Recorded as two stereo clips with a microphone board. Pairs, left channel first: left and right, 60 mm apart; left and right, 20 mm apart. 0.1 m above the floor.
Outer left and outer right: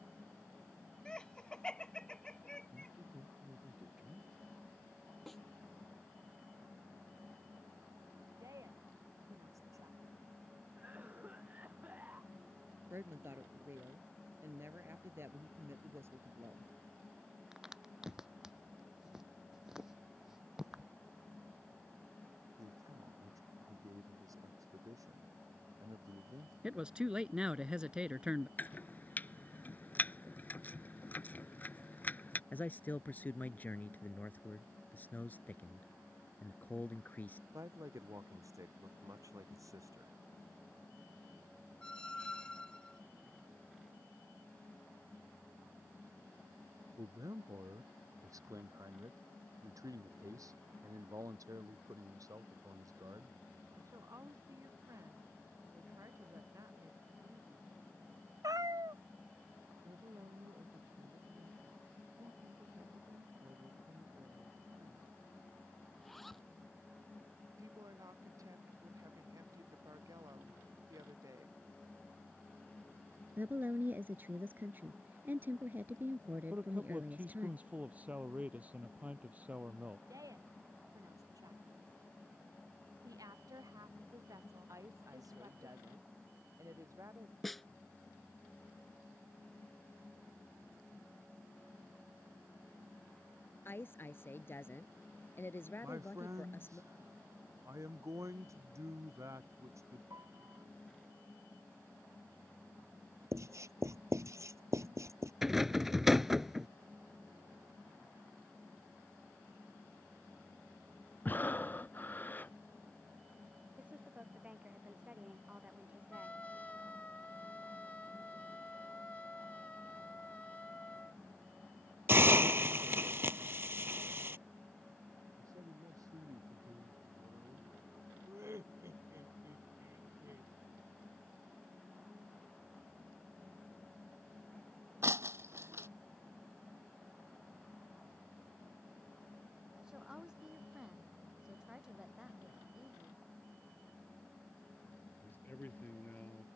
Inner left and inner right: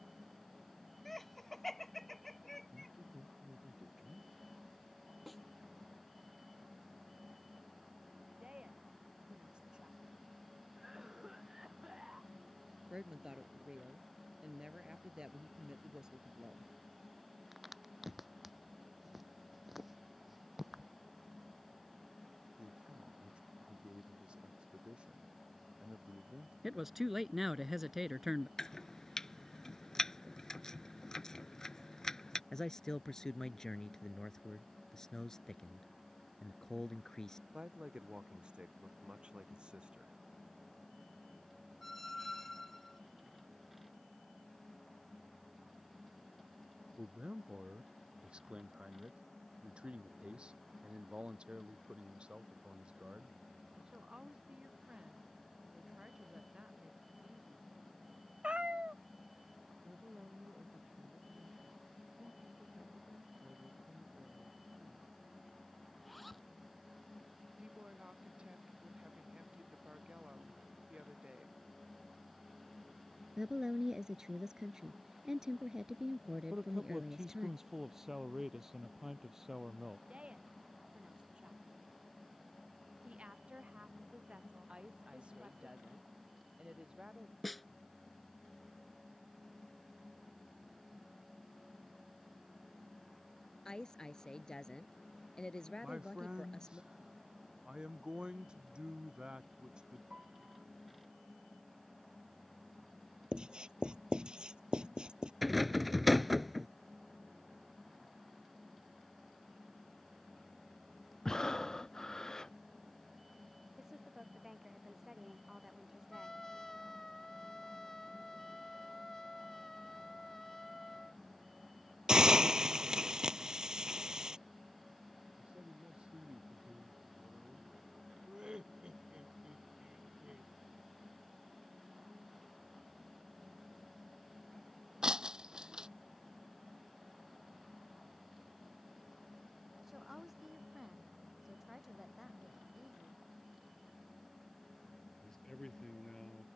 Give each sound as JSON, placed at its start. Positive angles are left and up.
{"t": 1.1, "sound": "laughter", "side_deg": 15}
{"t": 2.7, "sound": "a man speaking", "side_deg": -15}
{"t": 5.3, "sound": "a snare drum", "side_deg": 5}
{"t": 8.4, "sound": "a woman speaking", "side_deg": -60}
{"t": 10.8, "sound": "a cough", "side_deg": -30}
{"t": 12.9, "sound": "a woman speaking", "side_deg": -45}
{"t": 17.5, "sound": "a crack", "side_deg": -10}
{"t": 22.6, "sound": "a man speaking", "side_deg": -70}
{"t": 26.6, "sound": "a man speaking", "side_deg": -15}
{"t": 28.6, "sound": "chopping", "side_deg": 30}
{"t": 32.5, "sound": "a man speaking", "side_deg": 30}
{"t": 37.5, "sound": "a man speaking", "side_deg": -65}
{"t": 41.8, "sound": "a squeak", "side_deg": 15}
{"t": 47.0, "sound": "a man speaking", "side_deg": -70}
{"t": 53.7, "sound": "a woman speaking", "side_deg": -60}
{"t": 58.4, "sound": "a cat meowing", "side_deg": -80}
{"t": 59.8, "sound": "a woman speaking", "side_deg": -75}
{"t": 65.9, "sound": "a zipper", "side_deg": 5}
{"t": 67.6, "sound": "a woman speaking", "side_deg": -70}
{"t": 73.4, "sound": "a woman speaking", "side_deg": -35}
{"t": 76.5, "sound": "a man speaking", "side_deg": -25}
{"t": 80.1, "sound": "a woman speaking", "side_deg": -70}
{"t": 83.0, "sound": "a woman speaking", "side_deg": -85}
{"t": 84.7, "sound": "a woman speaking", "side_deg": -55}
{"t": 87.4, "sound": "a snare drum", "side_deg": 0}
{"t": 93.7, "sound": "a woman speaking", "side_deg": 40}
{"t": 95.8, "sound": "a man speaking", "side_deg": -55}
{"t": 100.1, "sound": "a piano", "side_deg": -70}
{"t": 103.3, "sound": "writing", "side_deg": -55}
{"t": 105.4, "sound": "a rattle", "side_deg": -5}
{"t": 111.2, "sound": "breathing", "side_deg": 30}
{"t": 113.8, "sound": "a woman speaking", "side_deg": -25}
{"t": 116.1, "sound": "a trumpet", "side_deg": 25}
{"t": 122.1, "sound": "a hiss", "side_deg": -40}
{"t": 125.4, "sound": "a man speaking", "side_deg": -75}
{"t": 128.2, "sound": "laughter", "side_deg": -45}
{"t": 135.0, "sound": "breaking glass", "side_deg": -45}
{"t": 139.8, "sound": "a woman speaking", "side_deg": -10}
{"t": 145.2, "sound": "a man speaking", "side_deg": 35}